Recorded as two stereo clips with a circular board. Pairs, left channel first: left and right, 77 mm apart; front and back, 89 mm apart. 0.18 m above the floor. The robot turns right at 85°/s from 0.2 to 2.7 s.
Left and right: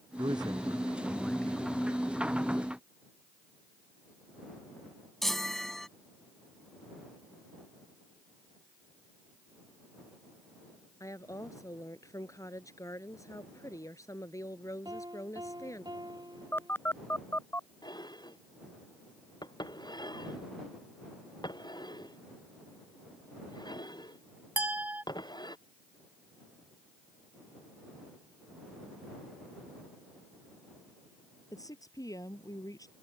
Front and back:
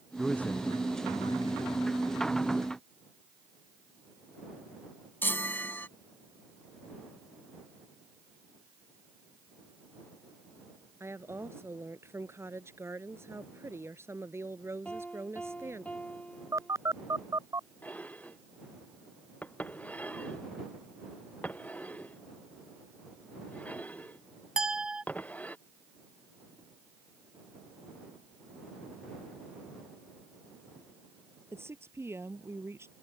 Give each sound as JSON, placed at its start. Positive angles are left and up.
{"t": 0.2, "sound": "a man speaking", "azimuth_deg": -90}
{"t": 5.2, "sound": "a chime", "azimuth_deg": 10}
{"t": 11.0, "sound": "a woman speaking", "azimuth_deg": 125}
{"t": 14.8, "sound": "a piano", "azimuth_deg": -75}
{"t": 16.5, "sound": "a phone buzzing", "azimuth_deg": 145}
{"t": 17.8, "sound": "dishes clattering", "azimuth_deg": 75}
{"t": 24.6, "sound": "a clink", "azimuth_deg": -110}
{"t": 31.5, "sound": "a woman speaking", "azimuth_deg": 120}